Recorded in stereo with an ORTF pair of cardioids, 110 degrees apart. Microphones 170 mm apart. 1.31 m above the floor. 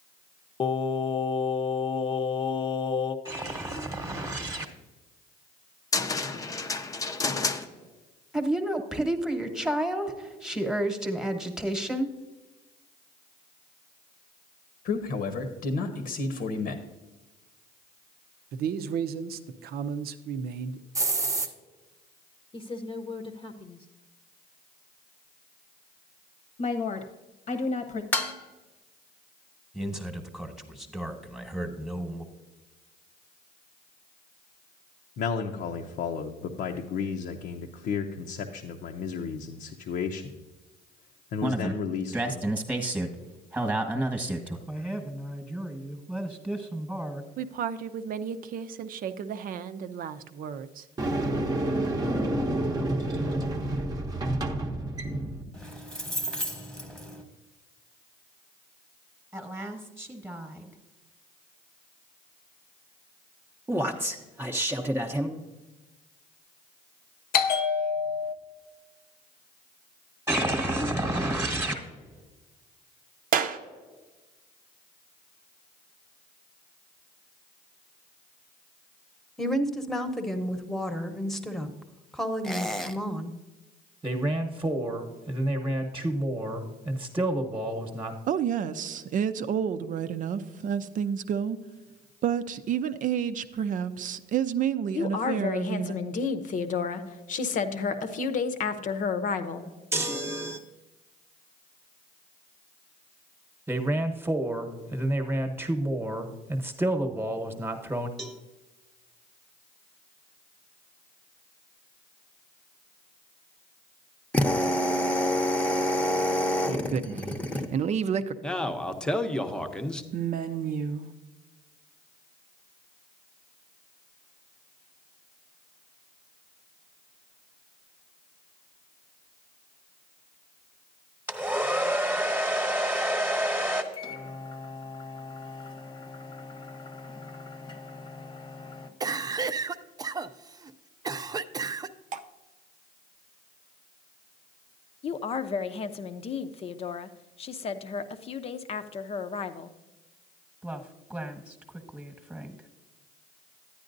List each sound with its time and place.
0.6 s singing: 30° left, 0.6 m
3.2 s a whoosh: 20° right, 1.1 m
5.9 s a cupboard door: 20° left, 0.6 m
8.3 s a woman speaking: 5° right, 1.1 m
14.8 s a man speaking: 65° left, 1.0 m
18.5 s a man speaking: 65° right, 0.6 m
20.9 s a hiss: 20° right, 0.8 m
22.5 s a woman speaking: 25° left, 0.8 m
26.6 s a woman speaking: 45° left, 1.0 m
28.1 s dishes clattering: 10° left, 1.0 m
29.7 s a man speaking: 5° right, 1.2 m
35.2 s a man speaking: 65° left, 0.7 m
41.4 s a man speaking: 10° right, 1.3 m
44.7 s a man speaking: 10° right, 1.3 m
47.4 s a woman speaking: 55° right, 0.6 m
51.0 s a sliding door: 25° right, 0.8 m
55.5 s keys jangling: straight ahead, 1.2 m
59.3 s a woman speaking: 15° right, 1.3 m
63.7 s a man speaking: 15° right, 0.7 m
67.3 s a bell: 65° left, 0.6 m
70.3 s a whoosh: 15° right, 1.2 m
73.3 s a clap: 55° right, 0.7 m
79.4 s a woman speaking: straight ahead, 1.0 m
82.4 s a squeak: straight ahead, 0.5 m
84.0 s a man speaking: 15° right, 1.1 m
88.3 s a woman speaking: 50° right, 0.5 m
94.9 s a woman speaking: 50° left, 0.8 m
99.9 s a chime: 15° right, 0.8 m
103.7 s a man speaking: 15° right, 1.1 m
108.2 s a cowbell: straight ahead, 1.0 m
114.3 s a drill: 10° left, 0.8 m
116.7 s a man speaking: 45° right, 0.5 m
118.4 s a man speaking: 5° left, 0.8 m
120.1 s a woman speaking: 55° right, 0.6 m
131.3 s a hair dryer: 10° right, 1.2 m
133.9 s a microwave: 25° left, 1.0 m
139.0 s a cough: 25° right, 0.5 m
142.1 s dripping: 45° right, 0.6 m
145.0 s a woman speaking: 35° left, 0.6 m
150.6 s a woman speaking: 10° right, 1.3 m